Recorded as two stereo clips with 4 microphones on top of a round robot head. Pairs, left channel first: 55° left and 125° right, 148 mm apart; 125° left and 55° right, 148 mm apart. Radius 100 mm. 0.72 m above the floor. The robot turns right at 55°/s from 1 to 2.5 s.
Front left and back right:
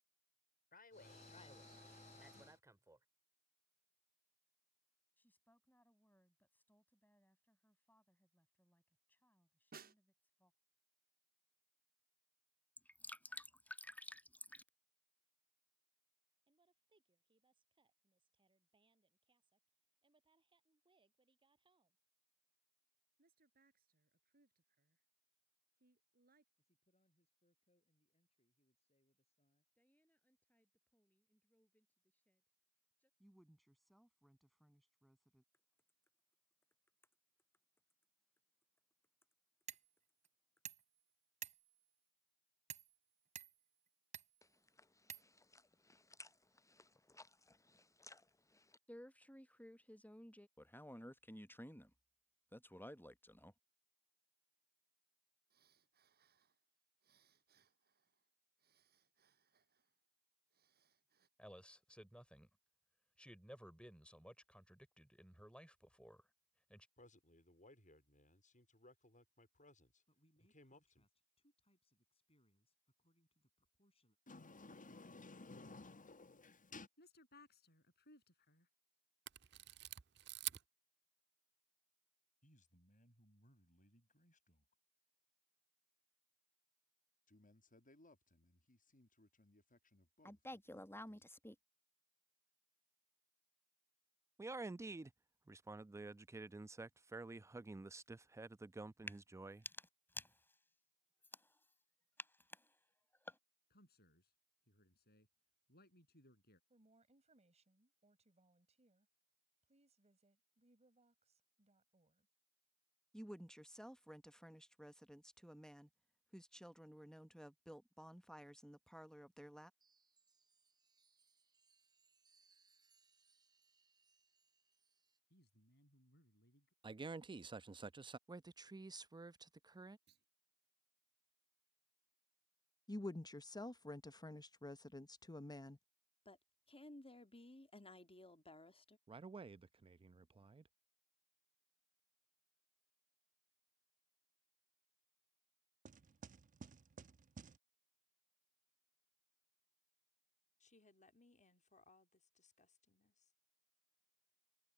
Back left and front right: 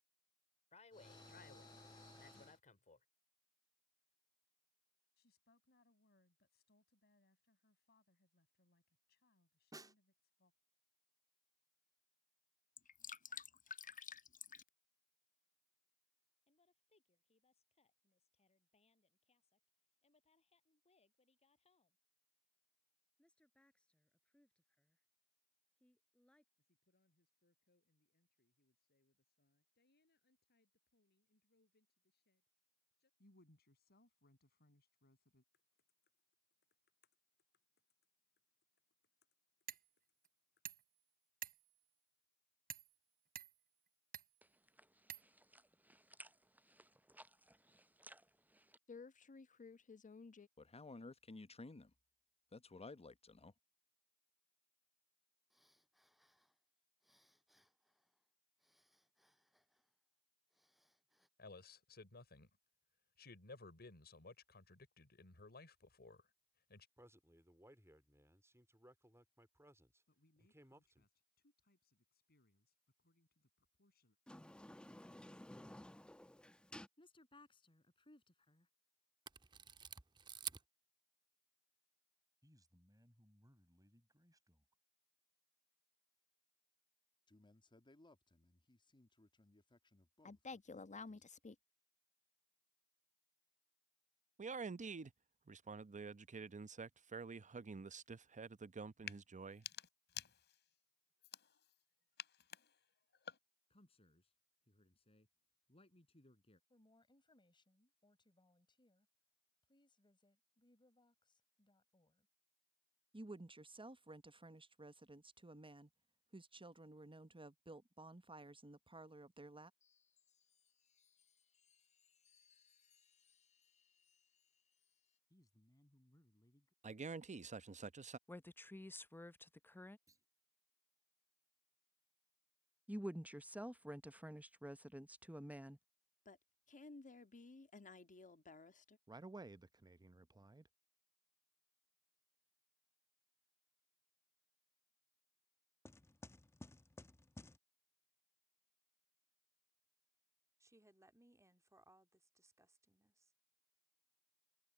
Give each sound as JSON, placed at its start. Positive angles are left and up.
{"t": 0.7, "sound": "a man speaking", "azimuth_deg": 80}
{"t": 5.2, "sound": "a woman speaking", "azimuth_deg": 135}
{"t": 9.7, "sound": "a snare drum", "azimuth_deg": -120}
{"t": 12.8, "sound": "dripping", "azimuth_deg": 135}
{"t": 16.5, "sound": "a woman speaking", "azimuth_deg": 175}
{"t": 23.2, "sound": "a woman speaking", "azimuth_deg": -150}
{"t": 26.6, "sound": "a man speaking", "azimuth_deg": 105}
{"t": 29.8, "sound": "a woman speaking", "azimuth_deg": 135}
{"t": 33.2, "sound": "a woman speaking", "azimuth_deg": 145}
{"t": 35.5, "sound": "typing on a keyboard", "azimuth_deg": 130}
{"t": 39.7, "sound": "hammering", "azimuth_deg": -80}
{"t": 44.4, "sound": "chewing", "azimuth_deg": 10}
{"t": 48.9, "sound": "a woman speaking", "azimuth_deg": 135}
{"t": 50.6, "sound": "a man speaking", "azimuth_deg": 125}
{"t": 55.5, "sound": "breathing", "azimuth_deg": -140}
{"t": 61.4, "sound": "a man speaking", "azimuth_deg": 140}
{"t": 67.0, "sound": "a man speaking", "azimuth_deg": 20}
{"t": 70.1, "sound": "a man speaking", "azimuth_deg": 105}
{"t": 74.3, "sound": "a sliding door", "azimuth_deg": 45}
{"t": 77.0, "sound": "a woman speaking", "azimuth_deg": 70}
{"t": 79.3, "sound": "a camera shutter", "azimuth_deg": -115}
{"t": 82.4, "sound": "a man speaking", "azimuth_deg": 15}
{"t": 87.3, "sound": "a man speaking", "azimuth_deg": 70}
{"t": 90.2, "sound": "a woman speaking", "azimuth_deg": 125}
{"t": 94.4, "sound": "a man speaking", "azimuth_deg": -60}
{"t": 99.1, "sound": "a crack", "azimuth_deg": 130}
{"t": 103.7, "sound": "a man speaking", "azimuth_deg": 75}
{"t": 106.7, "sound": "a woman speaking", "azimuth_deg": -175}
{"t": 113.1, "sound": "a woman speaking", "azimuth_deg": -30}
{"t": 119.8, "sound": "a chime", "azimuth_deg": 170}
{"t": 125.3, "sound": "a man speaking", "azimuth_deg": 60}
{"t": 126.8, "sound": "a man speaking", "azimuth_deg": -75}
{"t": 128.3, "sound": "a woman speaking", "azimuth_deg": -165}
{"t": 130.1, "sound": "a clunk", "azimuth_deg": -125}
{"t": 132.9, "sound": "a woman speaking", "azimuth_deg": 20}
{"t": 136.2, "sound": "a woman speaking", "azimuth_deg": 105}
{"t": 139.1, "sound": "a man speaking", "azimuth_deg": -100}
{"t": 145.8, "sound": "knocking", "azimuth_deg": -160}
{"t": 150.6, "sound": "a woman speaking", "azimuth_deg": 15}